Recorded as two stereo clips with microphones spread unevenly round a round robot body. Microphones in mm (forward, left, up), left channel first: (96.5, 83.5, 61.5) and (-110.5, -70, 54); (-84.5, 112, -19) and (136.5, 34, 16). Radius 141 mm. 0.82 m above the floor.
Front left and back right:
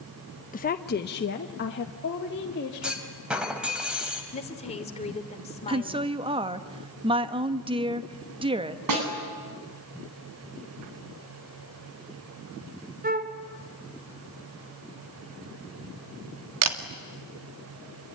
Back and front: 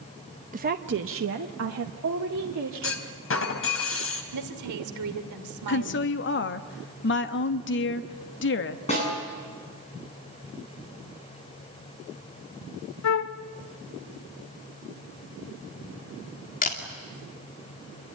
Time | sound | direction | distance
0.5 | a woman speaking | 15° left | 0.8 m
2.8 | a clunk | 130° left | 3.5 m
4.3 | a woman speaking | 30° right | 2.5 m
5.7 | a woman speaking | 150° left | 1.3 m
8.9 | a snare drum | 130° right | 9 m
13.0 | a flute | 160° left | 1.7 m
16.6 | a camera shutter | 145° right | 2 m